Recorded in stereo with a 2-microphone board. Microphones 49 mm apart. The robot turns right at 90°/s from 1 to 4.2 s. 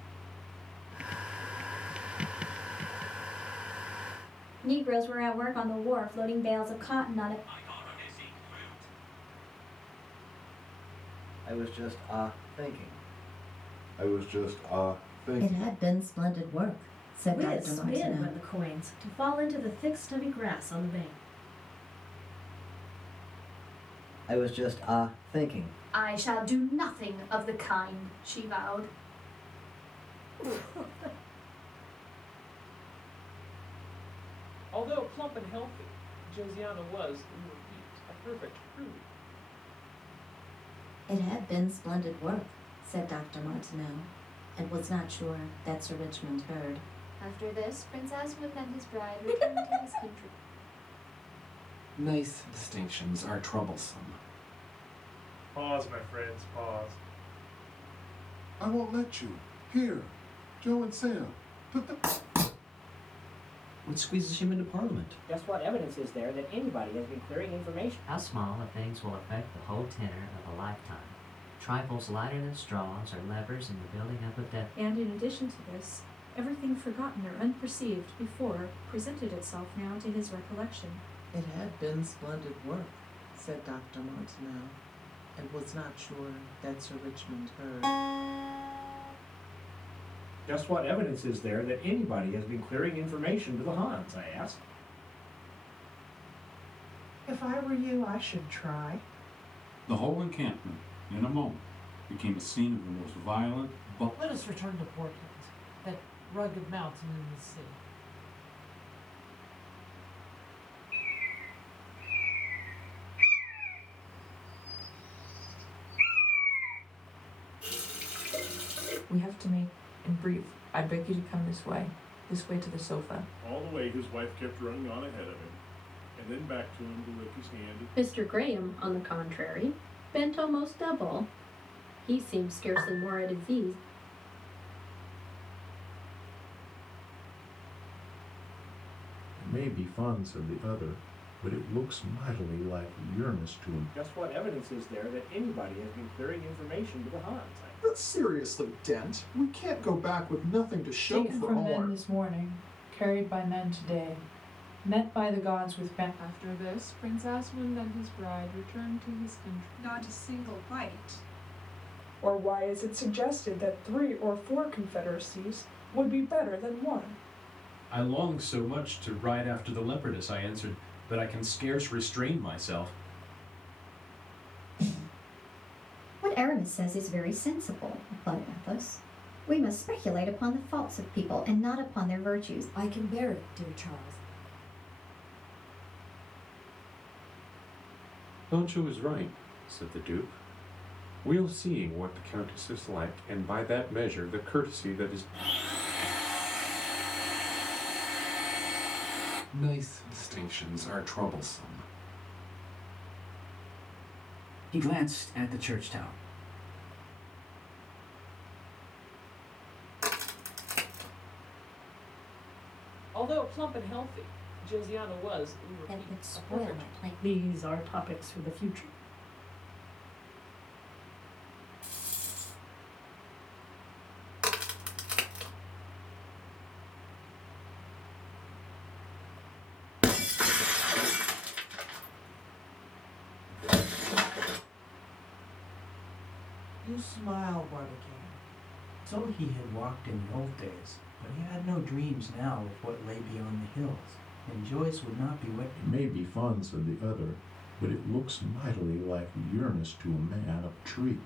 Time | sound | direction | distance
4.6 | a woman speaking | centre (ahead or behind) | 1.0 m
7.5 | whispering | 15° right (ahead or behind) | 1.6 m
11.4 | a man speaking | 30° right (ahead or behind) | 1.2 m
14.0 | a man speaking | 50° right (ahead or behind) | 1.3 m
15.4 | a woman speaking | 25° left (ahead or behind) | 1.5 m
17.3 | a woman speaking | 15° right (ahead or behind) | 1.8 m
24.3 | a man speaking | 5° right (ahead or behind) | 1.2 m
25.9 | a woman speaking | 15° right (ahead or behind) | 1.8 m
30.4 | a giggle | 60° right (ahead or behind) | 1.1 m
34.7 | a woman speaking | 20° left (ahead or behind) | 1.0 m
41.1 | a woman speaking | 15° right (ahead or behind) | 1.6 m
47.2 | a woman speaking | 5° left (ahead or behind) | 1.2 m
49.3 | a giggle | centre (ahead or behind) | 1.1 m
52.0 | a man speaking | 10° right (ahead or behind) | 1.3 m
55.5 | a man speaking | 20° right (ahead or behind) | 1.4 m
58.6 | a man speaking | 30° right (ahead or behind) | 1.0 m
62.0 | writing | 60° right (ahead or behind) | 1.2 m
63.9 | a man speaking | 30° right (ahead or behind) | 1.4 m
65.3 | a man speaking | 10° left (ahead or behind) | 1.3 m
68.1 | a man speaking | 40° right (ahead or behind) | 2 m
74.8 | a woman speaking | 20° right (ahead or behind) | 1.0 m
81.3 | a woman speaking | 20° right (ahead or behind) | 0.9 m
87.8 | a guitar | 10° right (ahead or behind) | 1.2 m
90.5 | a man speaking | 25° right (ahead or behind) | 1.6 m
97.3 | a woman speaking | 20° right (ahead or behind) | 1.4 m
99.9 | a man speaking | centre (ahead or behind) | 1.7 m
104.2 | a man speaking | 40° right (ahead or behind) | 1.8 m
110.9 | a bird | 35° left (ahead or behind) | 1.0 m
117.6 | a running tap | 20° right (ahead or behind) | 0.8 m
119.1 | a woman speaking | centre (ahead or behind) | 1.3 m
123.4 | a man speaking | 25° right (ahead or behind) | 1.1 m
128.0 | a woman speaking | 20° right (ahead or behind) | 1.0 m
132.8 | a piano | 70° right (ahead or behind) | 0.9 m
139.4 | a man speaking | 25° right (ahead or behind) | 1.6 m
143.9 | a man speaking | 5° left (ahead or behind) | 1.2 m
147.8 | a woman speaking | 15° left (ahead or behind) | 1.2 m
151.1 | a woman speaking | 25° right (ahead or behind) | 1.4 m
156.2 | a woman speaking | 40° right (ahead or behind) | 1.6 m
159.8 | a woman speaking | 20° left (ahead or behind) | 1.5 m
162.2 | a woman speaking | 20° left (ahead or behind) | 1.0 m
167.9 | a man speaking | 20° right (ahead or behind) | 1.6 m
174.8 | a snare drum | 55° right (ahead or behind) | 1.0 m
176.2 | a woman speaking | 25° left (ahead or behind) | 1.2 m
182.8 | a woman speaking | 10° right (ahead or behind) | 1.1 m
188.5 | a man speaking | 30° right (ahead or behind) | 1.0 m
195.3 | a blender | 10° right (ahead or behind) | 0.6 m
199.5 | a man speaking | 10° right (ahead or behind) | 1.3 m
204.7 | a man speaking | 10° right (ahead or behind) | 1.5 m
210.0 | a crack | 85° right | 1.1 m
213.1 | a woman speaking | 10° left (ahead or behind) | 1.0 m
215.9 | a woman speaking | 25° right (ahead or behind) | 1.5 m
217.2 | a woman speaking | 5° left (ahead or behind) | 0.9 m
221.8 | a rattle | 15° right (ahead or behind) | 1.3 m
224.4 | a crack | 20° right (ahead or behind) | 0.7 m
230.0 | breaking glass | 30° right (ahead or behind) | 0.6 m
236.8 | a woman speaking | 35° right (ahead or behind) | 1.4 m
239.1 | a man speaking | 15° left (ahead or behind) | 1.6 m
245.8 | a man speaking | 10° right (ahead or behind) | 1.7 m